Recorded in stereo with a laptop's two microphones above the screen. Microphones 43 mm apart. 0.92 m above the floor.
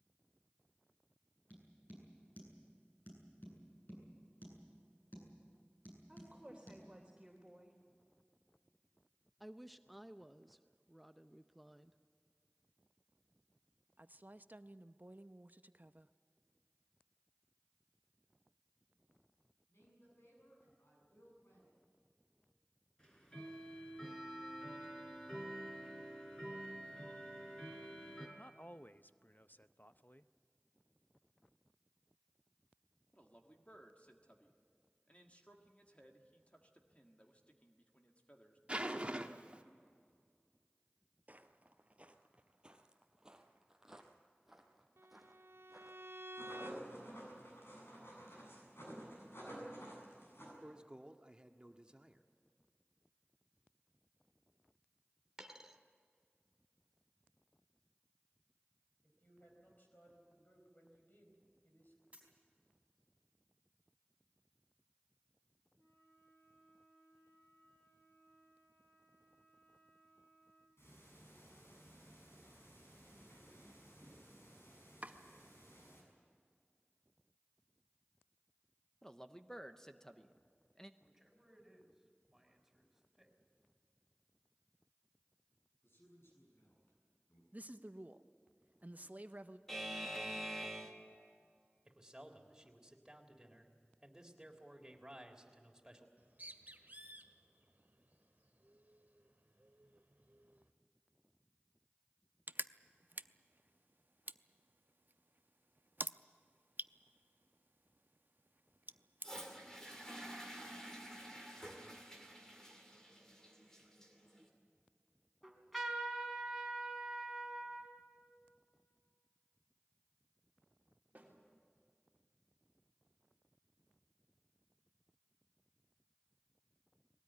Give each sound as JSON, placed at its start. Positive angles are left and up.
{"t": 1.5, "sound": "tapping", "side_deg": 45, "distance_m": 8.5}
{"t": 6.1, "sound": "a woman speaking", "side_deg": -5, "distance_m": 3.5}
{"t": 9.4, "sound": "a woman speaking", "side_deg": 0, "distance_m": 0.7}
{"t": 14.0, "sound": "a woman speaking", "side_deg": -45, "distance_m": 0.7}
{"t": 19.7, "sound": "a woman speaking", "side_deg": 75, "distance_m": 8.5}
{"t": 23.0, "sound": "ticking", "side_deg": 20, "distance_m": 4.5}
{"t": 28.4, "sound": "a man speaking", "side_deg": 45, "distance_m": 0.5}
{"t": 33.1, "sound": "a man speaking", "side_deg": 35, "distance_m": 1.7}
{"t": 38.7, "sound": "a zipper", "side_deg": -30, "distance_m": 1.3}
{"t": 41.3, "sound": "footsteps", "side_deg": -40, "distance_m": 1.1}
{"t": 45.0, "sound": "a violin", "side_deg": -65, "distance_m": 0.7}
{"t": 46.4, "sound": "writing", "side_deg": 70, "distance_m": 8.0}
{"t": 50.6, "sound": "a man speaking", "side_deg": -25, "distance_m": 1.6}
{"t": 55.4, "sound": "a dropped coin", "side_deg": -10, "distance_m": 1.1}
{"t": 59.0, "sound": "a woman speaking", "side_deg": 45, "distance_m": 4.5}
{"t": 62.1, "sound": "a dropped coin", "side_deg": -30, "distance_m": 4.0}
{"t": 65.8, "sound": "a flute", "side_deg": 65, "distance_m": 7.5}
{"t": 70.8, "sound": "ticking", "side_deg": 80, "distance_m": 6.0}
{"t": 75.0, "sound": "chopping", "side_deg": -40, "distance_m": 1.6}
{"t": 79.0, "sound": "a man speaking", "side_deg": 10, "distance_m": 0.8}
{"t": 81.0, "sound": "a man speaking", "side_deg": -5, "distance_m": 6.0}
{"t": 85.8, "sound": "a man speaking", "side_deg": 70, "distance_m": 8.0}
{"t": 87.5, "sound": "a man speaking", "side_deg": -40, "distance_m": 0.9}
{"t": 89.7, "sound": "a buzzer", "side_deg": 5, "distance_m": 1.8}
{"t": 91.8, "sound": "a man speaking", "side_deg": -15, "distance_m": 3.5}
{"t": 96.2, "sound": "a bird", "side_deg": -45, "distance_m": 1.2}
{"t": 102.5, "sound": "crushing", "side_deg": -50, "distance_m": 0.5}
{"t": 109.2, "sound": "a toilet flushing", "side_deg": 15, "distance_m": 2.5}
{"t": 115.4, "sound": "a trumpet", "side_deg": 0, "distance_m": 4.0}
{"t": 121.2, "sound": "a snare drum", "side_deg": -40, "distance_m": 3.0}